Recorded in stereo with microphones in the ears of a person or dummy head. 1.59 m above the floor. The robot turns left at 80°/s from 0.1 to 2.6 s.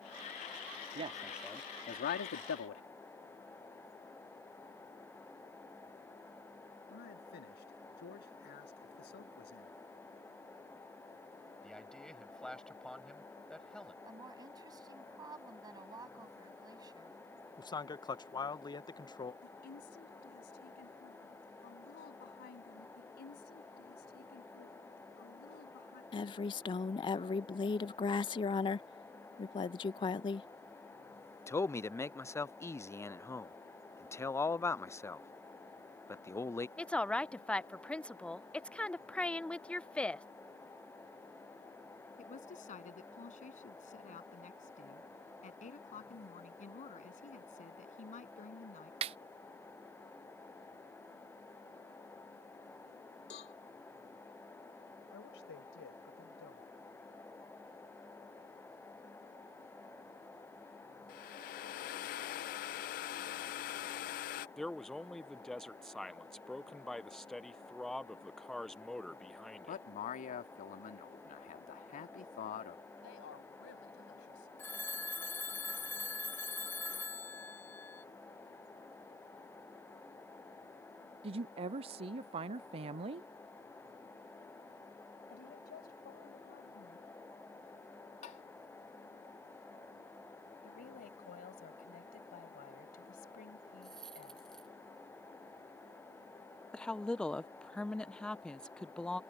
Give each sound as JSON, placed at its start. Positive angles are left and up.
{"t": 0.9, "sound": "a man speaking", "azimuth_deg": -145}
{"t": 6.9, "sound": "a man speaking", "side_deg": 55}
{"t": 11.6, "sound": "a man speaking", "side_deg": 0}
{"t": 14.0, "sound": "a woman speaking", "side_deg": -25}
{"t": 17.6, "sound": "a man speaking", "side_deg": 20}
{"t": 19.4, "sound": "a woman speaking", "side_deg": 55}
{"t": 23.0, "sound": "a woman speaking", "side_deg": 55}
{"t": 26.1, "sound": "a woman speaking", "side_deg": 30}
{"t": 31.5, "sound": "a man speaking", "side_deg": 15}
{"t": 36.8, "sound": "a woman speaking", "side_deg": 5}
{"t": 42.2, "sound": "a woman speaking", "side_deg": 40}
{"t": 49.0, "sound": "a snare drum", "side_deg": -30}
{"t": 53.3, "sound": "a cowbell", "side_deg": 40}
{"t": 55.1, "sound": "a woman speaking", "side_deg": 70}
{"t": 61.1, "sound": "a hair dryer", "side_deg": 45}
{"t": 64.6, "sound": "a man speaking", "side_deg": 5}
{"t": 69.7, "sound": "a man speaking", "side_deg": 45}
{"t": 73.0, "sound": "a woman speaking", "side_deg": 75}
{"t": 74.6, "sound": "a phone ringing", "side_deg": 15}
{"t": 81.2, "sound": "a woman speaking", "side_deg": -30}
{"t": 85.3, "sound": "a woman speaking", "side_deg": 50}
{"t": 88.2, "sound": "tapping", "side_deg": 45}
{"t": 90.6, "sound": "a woman speaking", "side_deg": 45}
{"t": 93.8, "sound": "a dropped coin", "side_deg": 0}
{"t": 96.7, "sound": "a woman speaking", "side_deg": 5}